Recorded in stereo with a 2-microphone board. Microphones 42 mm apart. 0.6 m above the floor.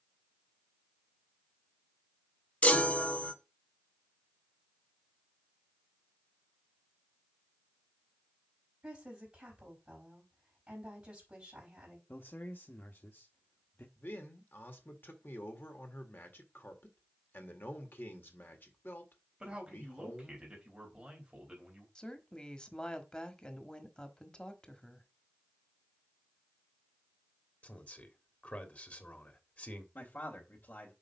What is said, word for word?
Chris is a capital fellow, and I just wish I had a. Belisarius and Narcissus. Then Ozma took me over on her magic carpet and the Gnome King's magic belt. But how can you home. locate it if you were blindfolded when you... Certainly smiled back and went up and talked to her. Excellency, cried the Cicerone, seeing... My father replied,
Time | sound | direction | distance
2.6 | a chime | 35° left (ahead or behind) | 1.8 m
8.8 | a woman speaking | 25° right (ahead or behind) | 4.5 m
12.1 | a man speaking | 55° left (ahead or behind) | 0.9 m
14.0 | a man speaking | 60° left (ahead or behind) | 1.9 m
19.4 | a man speaking | 15° right (ahead or behind) | 4 m
21.9 | a woman speaking | 20° left (ahead or behind) | 1.3 m
27.6 | a man speaking | 40° left (ahead or behind) | 1.6 m
29.9 | a man speaking | 65° left (ahead or behind) | 2.5 m